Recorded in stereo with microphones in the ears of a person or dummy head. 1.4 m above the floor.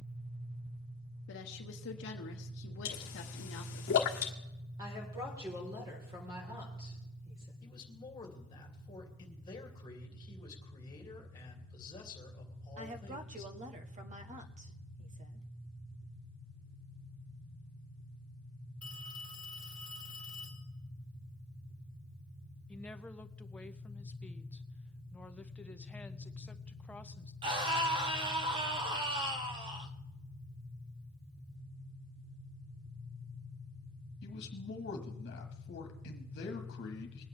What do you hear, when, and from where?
1.3 s a woman speaking: 65° left (ahead or behind), 1.0 m
2.9 s a pop: 45° left (ahead or behind), 1.5 m
4.8 s a woman speaking: 20° right (ahead or behind), 4 m
7.6 s a man speaking: 20° left (ahead or behind), 2.5 m
12.8 s a woman speaking: 40° right (ahead or behind), 1.1 m
18.8 s a phone ringing: 10° left (ahead or behind), 3 m
22.7 s a woman speaking: 10° left (ahead or behind), 0.6 m
27.4 s a scream: 25° right (ahead or behind), 1.7 m
34.2 s a man speaking: 55° left (ahead or behind), 1.7 m